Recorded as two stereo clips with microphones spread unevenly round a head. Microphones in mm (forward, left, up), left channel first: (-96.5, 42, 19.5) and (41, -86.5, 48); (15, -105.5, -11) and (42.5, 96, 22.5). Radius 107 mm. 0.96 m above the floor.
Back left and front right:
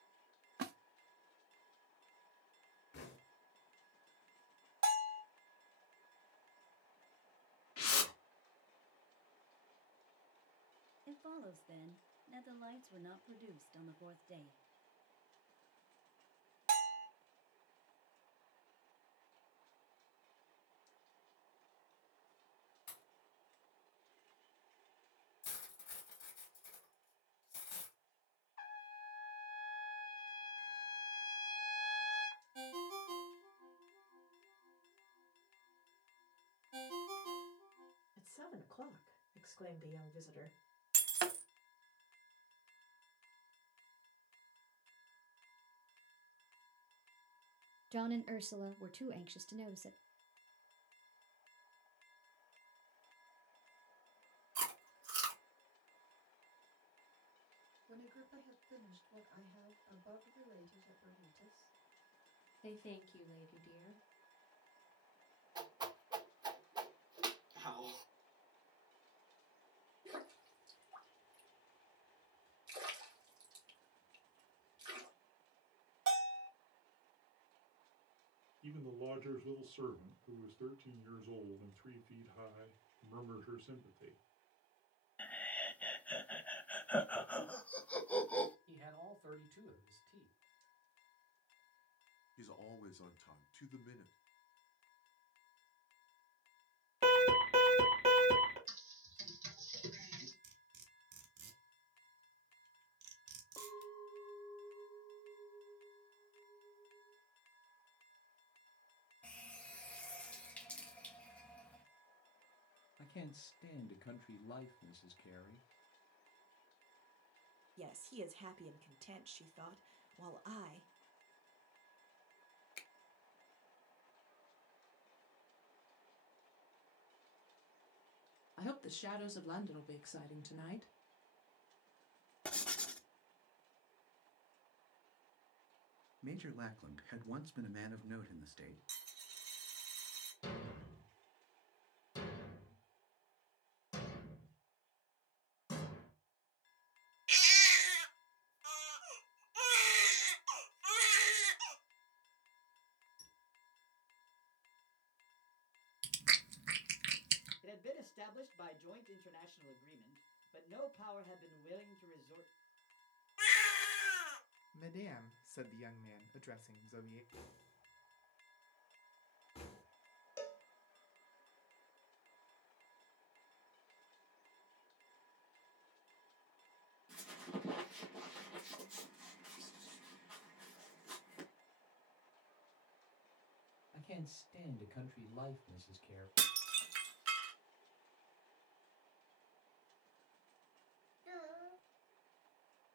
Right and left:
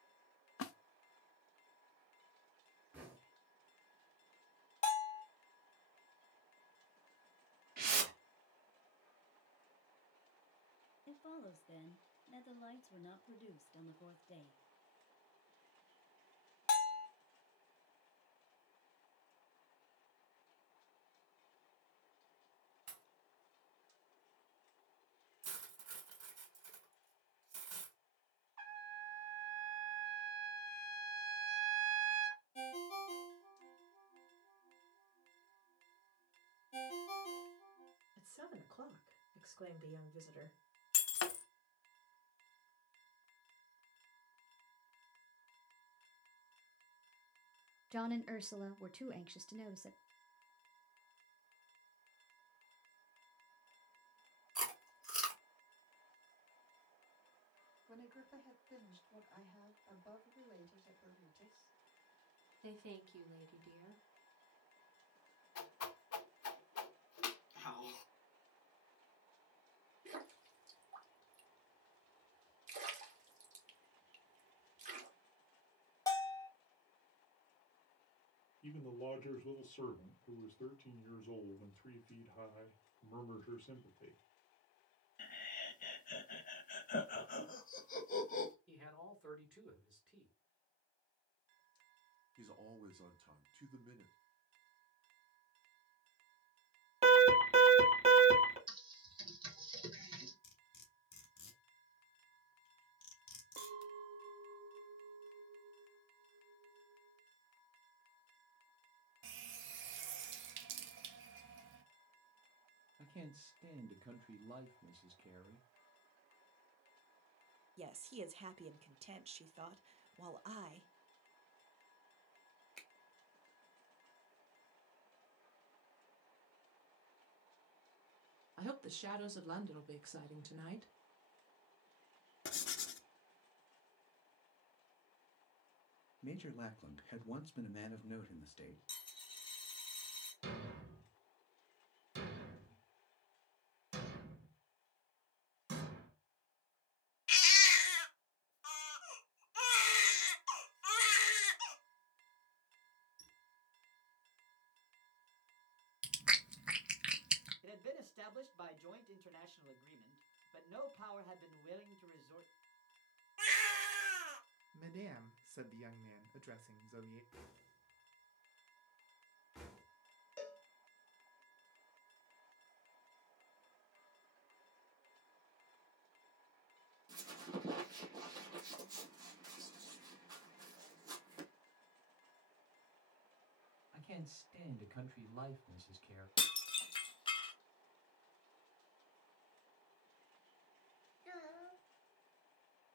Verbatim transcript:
It follows, then, that the lights were not produced on the fourth day. It's seven o'clock, exclaimed the young visitor. John and Ursula were too anxious to notice it. When Agrippa had finished what I have above related to Eperitus, they thank you, lady dear. Ow. Even the lodger's little servant, who was thirteen years old and three feet high, murmured her sympathy. He had all thirty-two of his teeth. He's always on time, to the minute. I can't stand a country life, Missus Carey. Yes, he is happy and content, she thought, while I... I hope the shadows of London will be exciting tonight. Major Lackland had once been a man of note in the state. It had been established by joint international agreement, but no power had been willing to resort... Madame, said the young man, addressing Zoe. I can't stand a country life, Missus Carey.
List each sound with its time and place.
0.6 s a splash: 75° right, 0.6 m
2.9 s knocking: 165° left, 1.1 m
4.8 s a bell: 50° right, 2 m
7.8 s a whoosh: 115° left, 1.4 m
11.1 s a woman speaking: 75° right, 0.8 m
16.7 s a bell: 80° right, 0.6 m
22.9 s a pop: 90° left, 2.5 m
25.4 s cutlery clinking: 85° left, 2.5 m
28.6 s a trumpet: 95° left, 1.4 m
32.5 s a ringtone: 40° right, 1.3 m
38.2 s a woman speaking: 75° left, 1.9 m
40.9 s breaking glass: 80° right, 0.8 m
47.9 s a woman speaking: 20° right, 0.5 m
54.5 s chewing: 10° right, 2.5 m
57.9 s a woman speaking: 5° right, 2.5 m
62.6 s a woman speaking: 85° left, 1.9 m
65.5 s a whoosh: 110° right, 0.6 m
70.0 s a splash: 25° left, 1.6 m
76.1 s a bell: 20° right, 1.8 m
78.6 s a man speaking: 45° right, 1.8 m
85.2 s laughter: 145° right, 0.8 m
88.7 s a man speaking: 5° right, 2.5 m
92.4 s a man speaking: 150° left, 0.8 m
97.0 s an alarm: 20° left, 2 m
98.7 s typing on a keyboard: 15° left, 2.5 m
100.4 s cutlery clinking: 70° right, 1.9 m
103.6 s a clink: 60° left, 0.6 m
109.2 s a running tap: 55° left, 0.8 m
113.0 s a man speaking: 155° left, 0.8 m
117.8 s a woman speaking: 20° left, 0.7 m
122.8 s a finger snap: 175° left, 0.9 m
128.6 s a woman speaking: 115° left, 1.4 m
132.4 s writing: 135° right, 0.6 m
136.2 s a man speaking: 45° right, 0.9 m
138.9 s a dropped coin: 30° right, 1.1 m
140.4 s a thud: 60° left, 1.9 m
147.3 s a baby crying: 85° right, 0.9 m
153.2 s a squeak: 125° left, 2.0 m
156.0 s chewing: 5° right, 0.7 m
157.6 s a man speaking: 90° left, 1.4 m
163.4 s a baby crying: 140° left, 1.2 m
164.7 s a man speaking: 130° left, 0.7 m
167.3 s knocking: straight behind, 0.9 m
170.4 s a cowbell: 165° right, 0.9 m
177.1 s a squeak: 30° left, 1.3 m
183.9 s a man speaking: 90° left, 2.5 m
186.4 s dishes clattering: 30° right, 0.8 m
191.2 s a child speaking: 10° right, 2.5 m